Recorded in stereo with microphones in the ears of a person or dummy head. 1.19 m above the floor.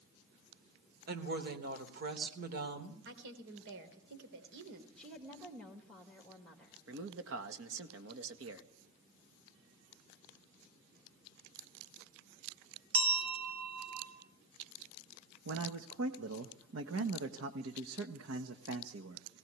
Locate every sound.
1.1 s a woman speaking: 55° right (ahead or behind), 3.5 m
3.0 s a woman speaking: 70° right (ahead or behind), 3.5 m
5.0 s a woman speaking: 5° left (ahead or behind), 2.5 m
6.9 s a man speaking: 75° right (ahead or behind), 1.8 m
12.9 s a bell: 75° right (ahead or behind), 6.5 m
15.4 s a man speaking: 80° right, 1.2 m